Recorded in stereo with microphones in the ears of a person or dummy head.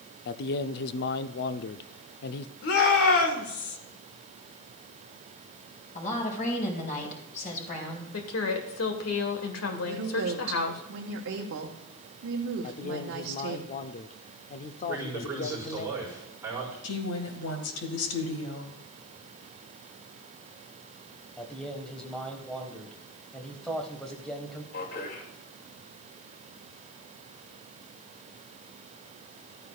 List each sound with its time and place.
0.2 s a man speaking: 60° left (ahead or behind), 0.6 m
2.6 s a shout: 65° left (ahead or behind), 1.6 m
6.0 s a woman speaking: 45° left (ahead or behind), 4 m
8.1 s a woman speaking: 80° left, 1.5 m
9.8 s a woman speaking: 60° right (ahead or behind), 1.3 m
12.6 s a man speaking: 40° left (ahead or behind), 0.7 m
14.9 s a man speaking: 10° right (ahead or behind), 4.5 m
16.8 s a woman speaking: 85° left, 2.0 m
21.4 s a man speaking: 5° left (ahead or behind), 1.6 m
24.7 s a man speaking: 55° left (ahead or behind), 2.5 m